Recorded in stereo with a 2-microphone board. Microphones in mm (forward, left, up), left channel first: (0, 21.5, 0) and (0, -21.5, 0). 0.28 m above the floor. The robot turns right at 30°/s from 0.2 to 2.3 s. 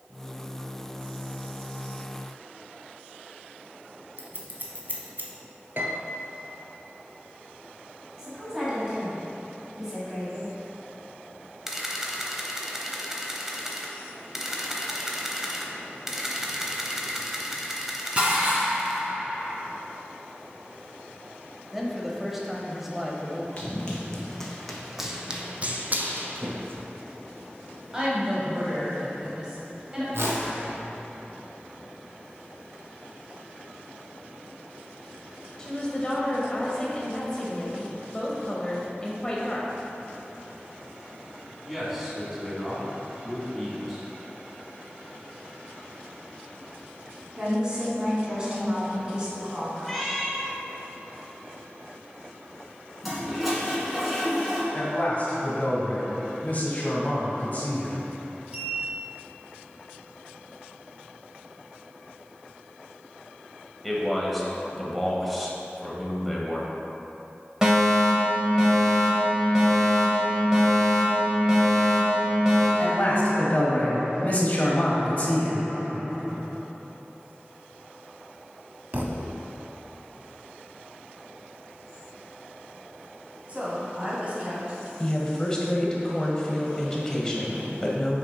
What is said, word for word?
Suppose I didn't tell you, he said gravely. Then for the first time in his life, he woke. I am no murderer, and I'm not. She was the daughter of Isaac and Nancy Lee, both colored and quite dark. Yes, it's an honor. Good news. Then the same night first came out and kissed the hawk. At last, the bell rang. Missus Sharman could see him. It was the boss for whom they were. At last, the bell rang. Missus Sharman could see him. So, I was kept. He had a first-rate cornfield education, but no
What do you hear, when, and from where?
4.2 s scissors: 55° right (ahead or behind), 1.1 m
5.8 s a piano: 60° right (ahead or behind), 0.8 m
8.2 s a woman speaking: 15° right (ahead or behind), 2 m
11.7 s a camera shutter: 10° right (ahead or behind), 0.8 m
18.2 s dishes clattering: 30° right (ahead or behind), 2 m
21.7 s a man speaking: 5° right (ahead or behind), 0.9 m
23.6 s running footsteps: 25° left (ahead or behind), 1.3 m; by 26.9 s 75° right (ahead or behind), 1.0 m
27.9 s a woman speaking: 20° right (ahead or behind), 1.4 m
30.1 s a whoosh: 85° right, 1.3 m
35.6 s a woman speaking: 20° left (ahead or behind), 0.9 m
41.6 s a man speaking: 10° right (ahead or behind), 2.0 m
47.4 s a woman speaking: 20° right (ahead or behind), 2 m
49.8 s a cat meowing: 5° right (ahead or behind), 1.4 m
53.0 s a toilet flushing: 5° right (ahead or behind), 2 m
54.7 s a man speaking: 45° left (ahead or behind), 2.0 m
58.5 s a clink: 20° right (ahead or behind), 1.6 m
63.8 s a man speaking: centre (ahead or behind), 1.0 m
67.6 s a fire alarm: 20° right (ahead or behind), 1.8 m
72.8 s a man speaking: 35° left (ahead or behind), 1.2 m
78.9 s a thud: 55° right (ahead or behind), 0.6 m
83.5 s a woman speaking: 35° right (ahead or behind), 1.9 m
85.0 s a woman speaking: 15° left (ahead or behind), 1.0 m